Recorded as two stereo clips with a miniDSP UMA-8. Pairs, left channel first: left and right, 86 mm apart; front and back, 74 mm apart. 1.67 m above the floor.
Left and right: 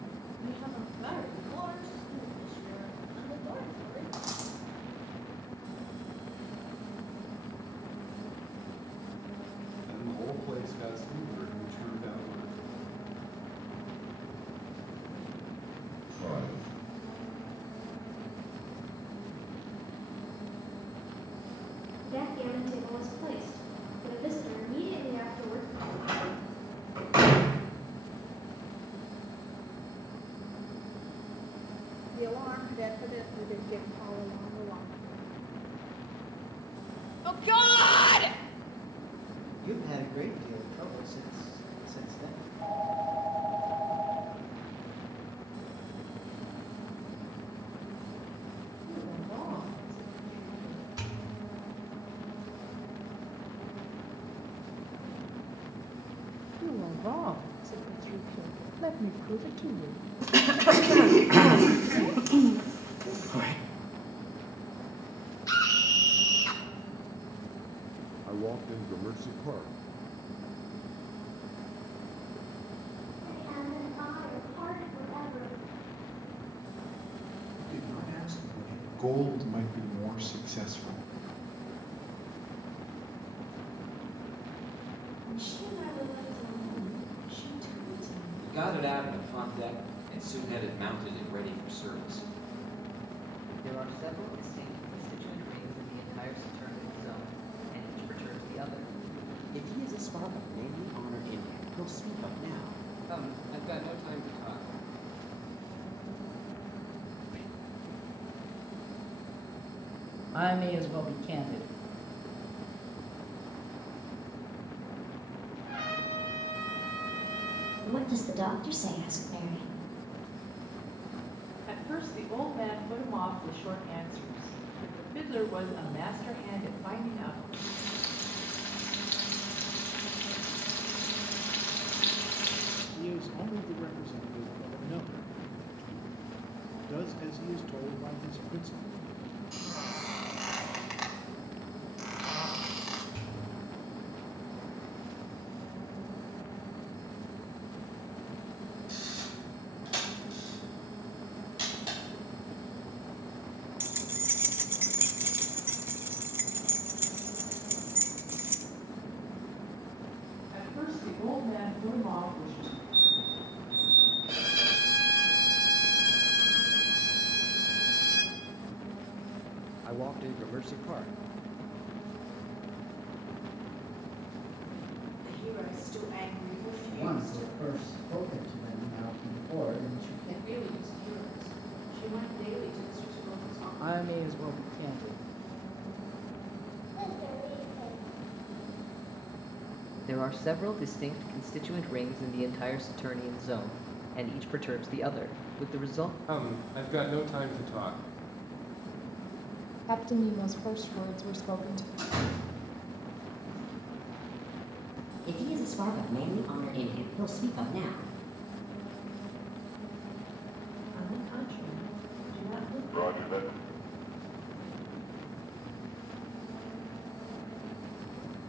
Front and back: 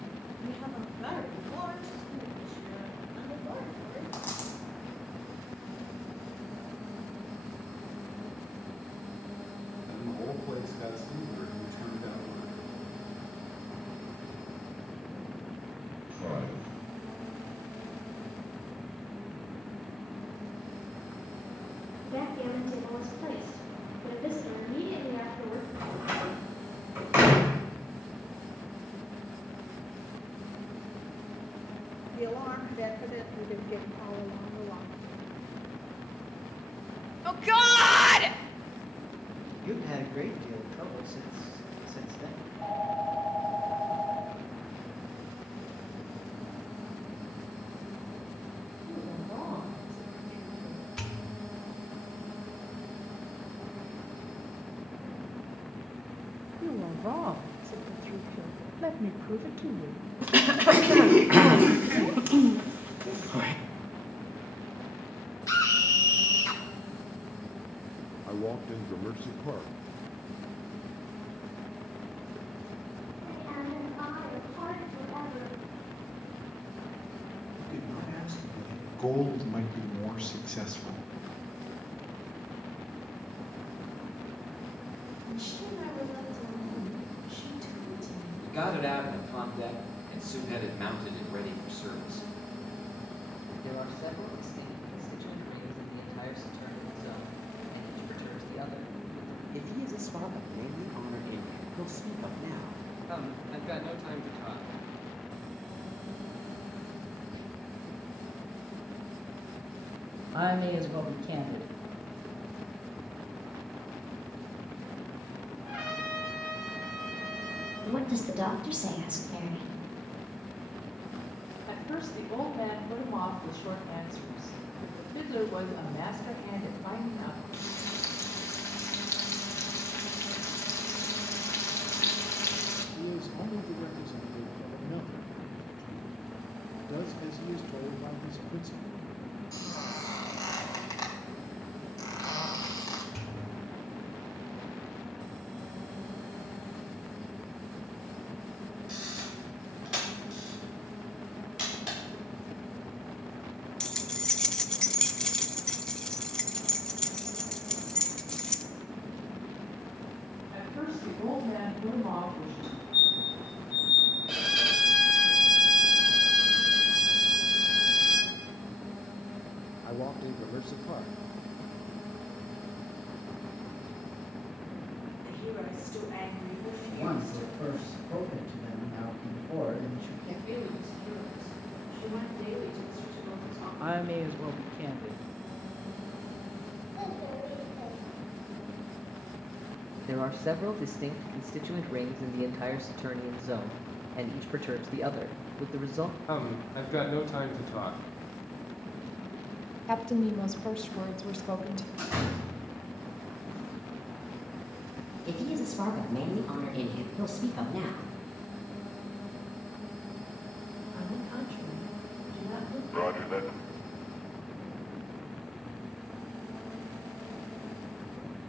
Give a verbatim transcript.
We have a very large school here and a laboratory. And the whole place got steamed or turned outward. Right. Backgammon table was placed, but a visitor immediately afterward. The alarm had evidently been given all along the line. Oh God! You've had a great deal of trouble since since then. You are wrong, said the three children. Let me prove it to you. I walked into Gramercy Park. And I are parted forever. You did not ask me. Gold might be more successful. When she and I were left alone, she told me. We got it out in the pond deck and soon had it mounted and ready for service. There are several distinct constituent rings in the entire Saturnian zone, and each perturbs the other. If he is a Spartan, name the honor in him. He'll speak up now. Come, I've got no time to talk. I may as well be candid. What does the doctor say? Asked Mary. At first, the old man put him off with short answers, but the fiddler was a master hand at finding out. He is only the representative of another. Does as he is told by his principal. The old man put him off with I walked into Gramercy Park. The hero is still angry with you. Once the first spoken to them out in the forest, and she can't really use heroes. She went daily to the streets of Oklahoma. I may as well be candid. There are several distinct constituent rings in the entire Saturnian zone, and each perturbs the other, with the result... Come, I've got no time to talk. Captain Nemo's first words were spoken to. If he is a spark of manly honor in him, he'll speak up now. On the contrary, do not look... Roger that.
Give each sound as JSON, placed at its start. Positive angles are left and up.
{"t": 0.4, "sound": "a woman speaking", "azimuth_deg": -80, "distance_m": 1.5}
{"t": 4.1, "sound": "a dropped coin", "azimuth_deg": -55, "distance_m": 2.5}
{"t": 9.9, "sound": "a man speaking", "azimuth_deg": -50, "distance_m": 4.0}
{"t": 16.1, "sound": "a man speaking", "azimuth_deg": -110, "distance_m": 2.5}
{"t": 22.0, "sound": "a woman speaking", "azimuth_deg": -70, "distance_m": 3.5}
{"t": 25.7, "sound": "a door slam", "azimuth_deg": -115, "distance_m": 5.5}
{"t": 32.1, "sound": "a woman speaking", "azimuth_deg": -55, "distance_m": 1.5}
{"t": 37.2, "sound": "a shout", "azimuth_deg": 90, "distance_m": 0.7}
{"t": 39.6, "sound": "a man speaking", "azimuth_deg": -105, "distance_m": 2.0}
{"t": 42.4, "sound": "a phone ringing", "azimuth_deg": -90, "distance_m": 7.5}
{"t": 48.9, "sound": "a woman speaking", "azimuth_deg": -75, "distance_m": 5.5}
{"t": 51.0, "sound": "a pop", "azimuth_deg": -80, "distance_m": 1.6}
{"t": 56.6, "sound": "a woman speaking", "azimuth_deg": -125, "distance_m": 0.8}
{"t": 60.2, "sound": "throat clearing", "azimuth_deg": -130, "distance_m": 0.9}
{"t": 65.5, "sound": "a scream", "azimuth_deg": 40, "distance_m": 1.6}
{"t": 68.3, "sound": "a man speaking", "azimuth_deg": -65, "distance_m": 0.6}
{"t": 73.2, "sound": "a woman speaking", "azimuth_deg": -95, "distance_m": 6.0}
{"t": 77.6, "sound": "a man speaking", "azimuth_deg": -70, "distance_m": 4.5}
{"t": 79.0, "sound": "a man speaking", "azimuth_deg": -75, "distance_m": 1.8}
{"t": 85.2, "sound": "a woman speaking", "azimuth_deg": -85, "distance_m": 7.5}
{"t": 88.4, "sound": "a man speaking", "azimuth_deg": -75, "distance_m": 3.5}
{"t": 93.6, "sound": "a man speaking", "azimuth_deg": -25, "distance_m": 2.5}
{"t": 99.5, "sound": "a woman speaking", "azimuth_deg": -130, "distance_m": 1.5}
{"t": 103.1, "sound": "a man speaking", "azimuth_deg": -100, "distance_m": 2.0}
{"t": 107.3, "sound": "whispering", "azimuth_deg": -165, "distance_m": 0.9}
{"t": 110.3, "sound": "a woman speaking", "azimuth_deg": -150, "distance_m": 1.5}
{"t": 115.6, "sound": "a trumpet", "azimuth_deg": -105, "distance_m": 7.0}
{"t": 117.8, "sound": "a woman speaking", "azimuth_deg": -105, "distance_m": 3.0}
{"t": 121.7, "sound": "a woman speaking", "azimuth_deg": -20, "distance_m": 3.5}
{"t": 127.5, "sound": "frying", "azimuth_deg": 35, "distance_m": 1.0}
{"t": 132.9, "sound": "a man speaking", "azimuth_deg": 15, "distance_m": 1.4}
{"t": 139.5, "sound": "a squeak", "azimuth_deg": -5, "distance_m": 2.0}
{"t": 143.1, "sound": "a pop", "azimuth_deg": -90, "distance_m": 4.0}
{"t": 148.9, "sound": "a camera shutter", "azimuth_deg": -100, "distance_m": 6.5}
{"t": 153.8, "sound": "keys jangling", "azimuth_deg": -70, "distance_m": 0.5}
{"t": 160.5, "sound": "a woman speaking", "azimuth_deg": -125, "distance_m": 4.0}
{"t": 162.6, "sound": "a fire alarm", "azimuth_deg": -95, "distance_m": 6.5}
{"t": 164.3, "sound": "a violin", "azimuth_deg": -105, "distance_m": 1.4}
{"t": 169.8, "sound": "a man speaking", "azimuth_deg": -5, "distance_m": 0.8}
{"t": 175.2, "sound": "a woman speaking", "azimuth_deg": -65, "distance_m": 4.5}
{"t": 176.8, "sound": "a man speaking", "azimuth_deg": -110, "distance_m": 8.0}
{"t": 180.4, "sound": "a woman speaking", "azimuth_deg": -80, "distance_m": 5.5}
{"t": 183.8, "sound": "a woman speaking", "azimuth_deg": -120, "distance_m": 0.6}
{"t": 186.9, "sound": "a child speaking", "azimuth_deg": -35, "distance_m": 4.5}
{"t": 190.1, "sound": "a man speaking", "azimuth_deg": 170, "distance_m": 0.6}
{"t": 196.3, "sound": "a man speaking", "azimuth_deg": -45, "distance_m": 1.6}
{"t": 199.9, "sound": "a woman speaking", "azimuth_deg": 80, "distance_m": 1.0}
{"t": 202.0, "sound": "a door slam", "azimuth_deg": -110, "distance_m": 8.0}
{"t": 205.2, "sound": "a woman speaking", "azimuth_deg": -85, "distance_m": 2.5}
{"t": 210.9, "sound": "a woman speaking", "azimuth_deg": -110, "distance_m": 7.0}
{"t": 212.9, "sound": "a man speaking", "azimuth_deg": 75, "distance_m": 1.2}